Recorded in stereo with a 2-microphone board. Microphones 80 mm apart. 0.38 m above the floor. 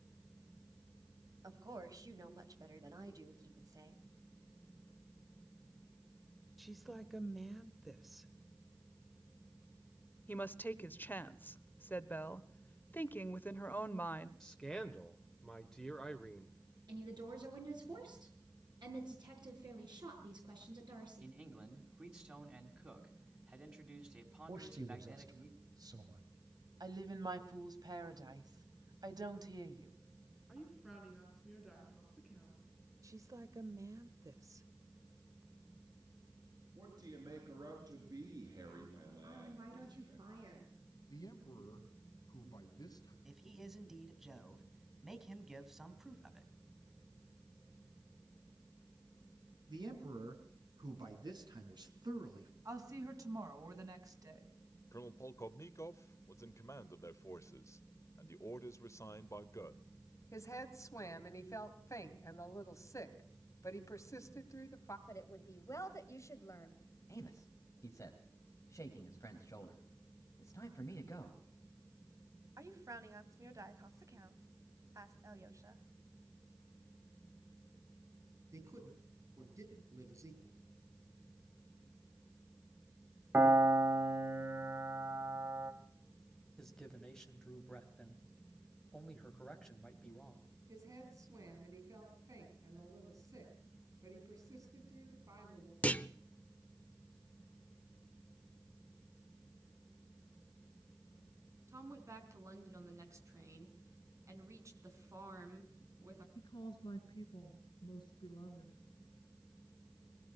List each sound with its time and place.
1.4 s a woman speaking: 55° right (ahead or behind), 3 m
6.6 s a woman speaking: centre (ahead or behind), 1.1 m
10.3 s a woman speaking: 25° left (ahead or behind), 1.0 m
14.4 s a man speaking: 5° left (ahead or behind), 1.1 m
16.9 s a woman speaking: 75° right (ahead or behind), 5.5 m
21.2 s a man speaking: 25° right (ahead or behind), 2.5 m
24.5 s a man speaking: 60° right (ahead or behind), 1.7 m
26.8 s a woman speaking: 65° right (ahead or behind), 2.5 m
30.5 s a woman speaking: 5° right (ahead or behind), 9 m
33.0 s a woman speaking: 45° right (ahead or behind), 1.1 m
36.8 s a man speaking: 60° right (ahead or behind), 5.5 m
39.2 s a woman speaking: 70° right (ahead or behind), 6.5 m
41.1 s a man speaking: 60° left (ahead or behind), 3 m
43.2 s a man speaking: 5° right (ahead or behind), 2.5 m
49.7 s a man speaking: 70° right (ahead or behind), 4.5 m
52.6 s a woman speaking: 50° right (ahead or behind), 3.5 m
54.9 s a man speaking: 40° left (ahead or behind), 1.1 m
60.3 s a woman speaking: 40° left (ahead or behind), 2.5 m
65.1 s a woman speaking: 40° left (ahead or behind), 2.5 m
67.1 s a man speaking: 40° left (ahead or behind), 2.5 m
72.6 s a woman speaking: 45° right (ahead or behind), 2.0 m
78.5 s a man speaking: 45° right (ahead or behind), 6 m
83.3 s a piano: 30° right (ahead or behind), 1.7 m
86.6 s a man speaking: 5° left (ahead or behind), 2.5 m
90.7 s a woman speaking: 50° right (ahead or behind), 7.5 m
95.8 s a clunk: 20° left (ahead or behind), 0.7 m
101.7 s a woman speaking: 40° right (ahead or behind), 4 m
106.3 s a woman speaking: 75° left (ahead or behind), 3.5 m